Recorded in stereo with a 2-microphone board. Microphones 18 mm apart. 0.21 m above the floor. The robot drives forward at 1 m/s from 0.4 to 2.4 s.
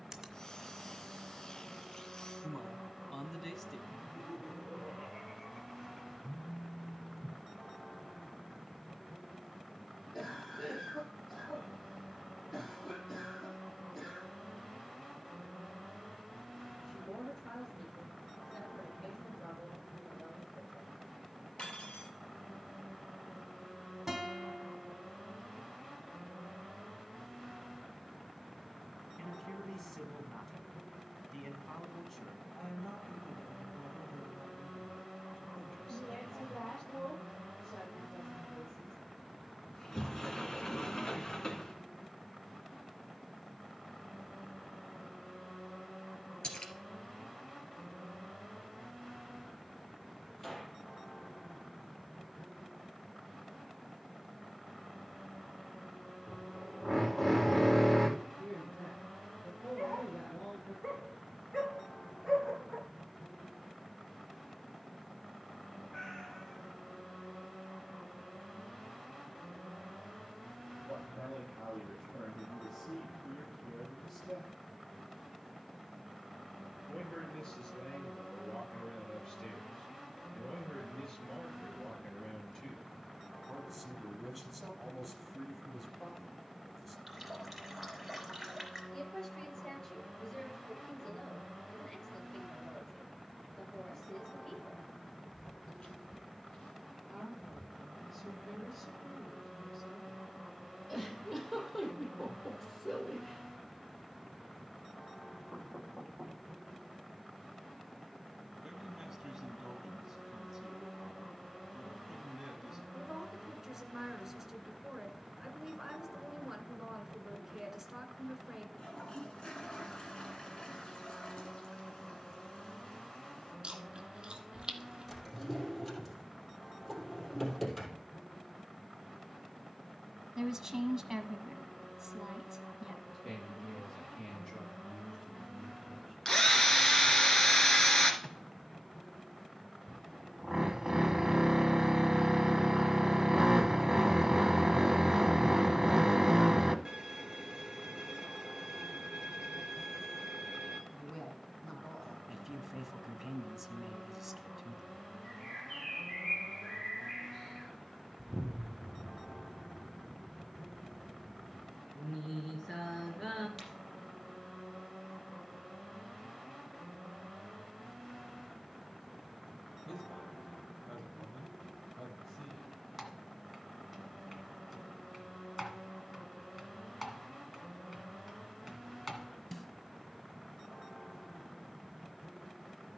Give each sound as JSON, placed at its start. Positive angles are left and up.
{"t": 0.1, "sound": "a finger snap", "side_deg": -15, "distance_m": 1.8}
{"t": 2.4, "sound": "a man speaking", "side_deg": 15, "distance_m": 1.5}
{"t": 3.9, "sound": "laughter", "side_deg": 0, "distance_m": 5.0}
{"t": 6.2, "sound": "a phone buzzing", "side_deg": 45, "distance_m": 1.6}
{"t": 10.1, "sound": "a cough", "side_deg": 0, "distance_m": 7.5}
{"t": 16.8, "sound": "a woman speaking", "side_deg": 20, "distance_m": 4.5}
{"t": 21.6, "sound": "cutlery clinking", "side_deg": 75, "distance_m": 3.0}
{"t": 24.1, "sound": "a guitar", "side_deg": -20, "distance_m": 2.0}
{"t": 29.2, "sound": "a man speaking", "side_deg": 10, "distance_m": 1.7}
{"t": 32.5, "sound": "a woman speaking", "side_deg": 45, "distance_m": 3.5}
{"t": 35.9, "sound": "a woman speaking", "side_deg": 5, "distance_m": 6.0}
{"t": 39.7, "sound": "a sliding door", "side_deg": 40, "distance_m": 1.9}
{"t": 46.4, "sound": "a splash", "side_deg": 35, "distance_m": 1.8}
{"t": 50.4, "sound": "a gunshot", "side_deg": 15, "distance_m": 4.0}
{"t": 56.3, "sound": "a drill", "side_deg": 30, "distance_m": 2.5}
{"t": 58.2, "sound": "a man speaking", "side_deg": 40, "distance_m": 3.5}
{"t": 59.8, "sound": "a dog barking", "side_deg": 10, "distance_m": 1.5}
{"t": 65.9, "sound": "a cat meowing", "side_deg": 15, "distance_m": 8.0}
{"t": 70.9, "sound": "a man speaking", "side_deg": 20, "distance_m": 7.0}
{"t": 76.9, "sound": "a man speaking", "side_deg": 35, "distance_m": 4.5}
{"t": 83.5, "sound": "a man speaking", "side_deg": -5, "distance_m": 4.5}
{"t": 87.1, "sound": "a running tap", "side_deg": 5, "distance_m": 2.5}
{"t": 88.9, "sound": "a woman speaking", "side_deg": 30, "distance_m": 4.5}
{"t": 95.3, "sound": "footsteps", "side_deg": 35, "distance_m": 0.8}
{"t": 97.1, "sound": "a woman speaking", "side_deg": 5, "distance_m": 4.5}
{"t": 100.9, "sound": "a giggle", "side_deg": 5, "distance_m": 4.5}
{"t": 105.5, "sound": "knocking", "side_deg": 20, "distance_m": 6.0}
{"t": 108.6, "sound": "a man speaking", "side_deg": -25, "distance_m": 1.1}
{"t": 112.9, "sound": "a woman speaking", "side_deg": -25, "distance_m": 2.0}
{"t": 118.8, "sound": "a toilet flushing", "side_deg": 50, "distance_m": 2.0}
{"t": 123.6, "sound": "chewing", "side_deg": -45, "distance_m": 1.3}
{"t": 125.1, "sound": "a drawer", "side_deg": 15, "distance_m": 2.5}
{"t": 130.4, "sound": "a woman speaking", "side_deg": -25, "distance_m": 1.2}
{"t": 133.1, "sound": "a man speaking", "side_deg": 25, "distance_m": 5.5}
{"t": 136.2, "sound": "a drill", "side_deg": 40, "distance_m": 1.8}
{"t": 138.2, "sound": "a microwave", "side_deg": 25, "distance_m": 0.8}
{"t": 139.9, "sound": "a drill", "side_deg": -30, "distance_m": 0.7}
{"t": 146.8, "sound": "a violin", "side_deg": -35, "distance_m": 1.0}
{"t": 150.9, "sound": "a woman speaking", "side_deg": 30, "distance_m": 2.0}
{"t": 152.3, "sound": "a man speaking", "side_deg": -20, "distance_m": 1.1}
{"t": 155.2, "sound": "a bird", "side_deg": 15, "distance_m": 5.0}
{"t": 158.2, "sound": "an explosion", "side_deg": 5, "distance_m": 1.5}
{"t": 161.9, "sound": "singing", "side_deg": 25, "distance_m": 2.5}
{"t": 163.6, "sound": "a crack", "side_deg": 15, "distance_m": 5.0}
{"t": 169.8, "sound": "a man speaking", "side_deg": 5, "distance_m": 7.0}
{"t": 173.0, "sound": "typing on a keyboard", "side_deg": 5, "distance_m": 2.0}
{"t": 179.5, "sound": "a snare drum", "side_deg": 15, "distance_m": 0.5}